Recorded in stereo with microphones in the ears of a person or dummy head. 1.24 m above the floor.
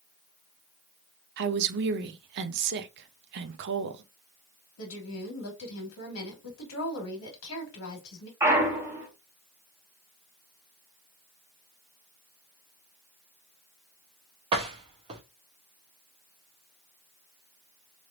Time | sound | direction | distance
1.4 | a woman speaking | 60° right (ahead or behind) | 0.6 m
4.8 | a woman speaking | 85° left | 1.7 m
8.4 | a clunk | 10° right (ahead or behind) | 1.3 m
14.5 | a door slam | 30° right (ahead or behind) | 0.8 m